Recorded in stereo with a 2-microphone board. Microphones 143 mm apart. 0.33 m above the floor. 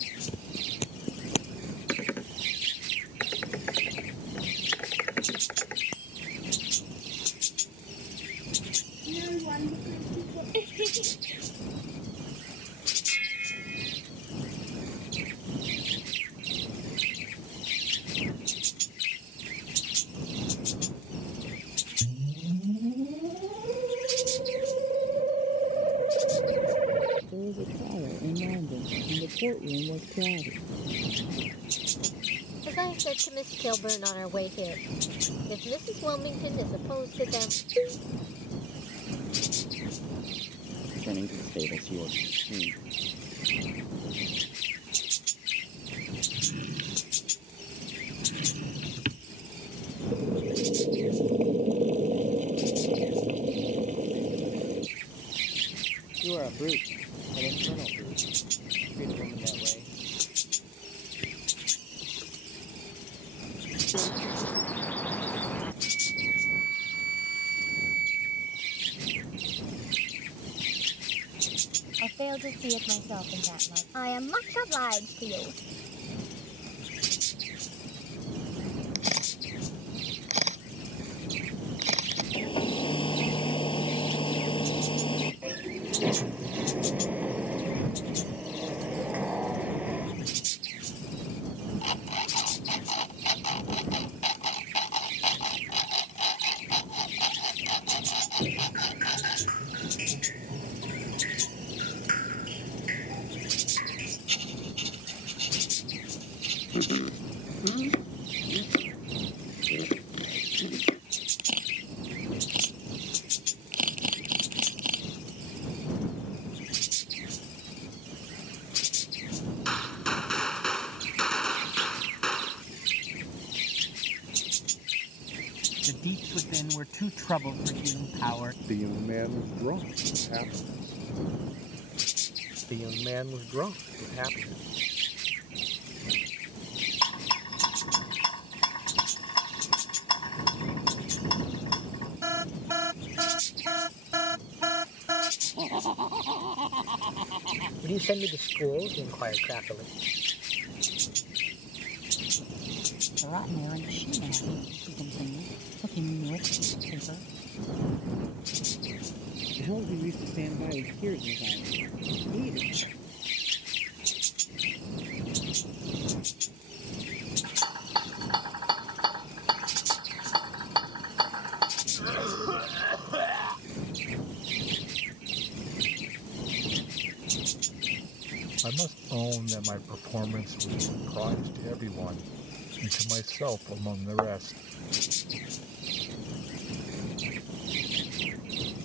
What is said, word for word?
Courtroom was crowded. As I said to Miss Kilburn on our way here, if Missus Wilmington is opposed to them... Turning to the stable, she ordered. You are a brute, an infernal brute. Treat a woman that way. I failed to see it myself in that light. I am much obliged to you. The deeps within were too troubled for human power. The young man was drunk with happiness. The young man was drunk with happiness. Would you send me to school? He inquired craftily. The rotten errand she now hated, he continued, looking newer at the paper. Helgi used to stand by with tears in his eyes. He even... I must own that my performance was a surprise to everyone, and to myself among the rest.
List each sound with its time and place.
0.3 s scissors: 45° left (ahead or behind)
1.9 s typing on a keyboard: 15° left (ahead or behind)
5.9 s a bicycle bell: 30° left (ahead or behind)
9.0 s a child speaking: 80° right
10.5 s a giggle: 75° right (ahead or behind)
13.1 s a bell: 10° right (ahead or behind)
22.0 s a whoosh: 60° right (ahead or behind)
27.3 s a woman speaking: 60° right (ahead or behind)
32.6 s a woman speaking: 30° left (ahead or behind)
37.8 s a cowbell: centre (ahead or behind)
41.0 s a man speaking: 5° right (ahead or behind)
46.3 s a drawer: 75° right (ahead or behind)
50.1 s boiling: 60° right (ahead or behind)
56.2 s a man speaking: 15° left (ahead or behind)
61.2 s tapping: 80° left
63.9 s a bird: 10° left (ahead or behind)
65.8 s a flute: 70° left (ahead or behind)
72.0 s a woman speaking: 35° right (ahead or behind)
73.9 s a woman speaking: 20° left (ahead or behind)
79.0 s a camera shutter: 55° right (ahead or behind)
82.3 s a hair dryer: 35° left (ahead or behind)
85.4 s a sliding door: 10° right (ahead or behind)
91.8 s an alarm clock: 55° left (ahead or behind)
98.4 s dripping: 75° right (ahead or behind)
104.3 s writing: 50° right (ahead or behind)
106.8 s chopping: 55° left (ahead or behind)
111.4 s a camera shutter: 70° right (ahead or behind)
119.7 s a gunshot: 5° left (ahead or behind)
125.9 s a man speaking: 20° left (ahead or behind)
128.7 s a man speaking: 80° right
132.7 s a man speaking: 20° right (ahead or behind)
137.0 s a rattle: 40° left (ahead or behind)
142.2 s an alarm: 20° right (ahead or behind)
145.4 s laughter: 55° right (ahead or behind)
147.8 s a man speaking: 15° left (ahead or behind)
153.2 s a woman speaking: 45° left (ahead or behind)
159.6 s a man speaking: 70° right (ahead or behind)
162.7 s a sneeze: 55° right (ahead or behind)
167.4 s a rattle: 35° right (ahead or behind)
171.9 s a cough: 30° right (ahead or behind)
178.6 s a man speaking: 25° right (ahead or behind)
184.2 s a thud: 25° right (ahead or behind)